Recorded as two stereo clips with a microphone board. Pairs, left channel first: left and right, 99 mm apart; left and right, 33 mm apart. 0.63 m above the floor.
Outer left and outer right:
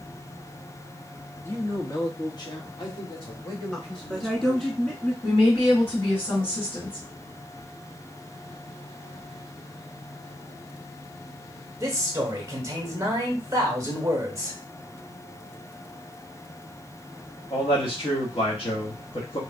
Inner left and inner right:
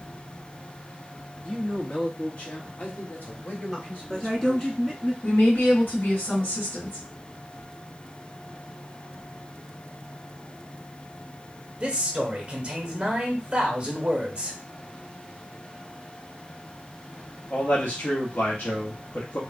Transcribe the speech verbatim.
Do you know Melipold Chapel? I think that's a regular piece of But I don't admit it. We may be able to be of some assistance. This story contains nine thousand words. All that is true, replied Joe, but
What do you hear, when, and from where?
1.4 s a man speaking: 25° left (ahead or behind), 1.1 m; by 4.7 s 65° left (ahead or behind), 2.5 m
3.7 s a woman speaking: 5° left (ahead or behind), 1.4 m
5.2 s a woman speaking: 65° left (ahead or behind), 2.0 m
11.8 s a man speaking: 25° right (ahead or behind), 1.1 m
17.5 s a man speaking: 55° left (ahead or behind), 1.2 m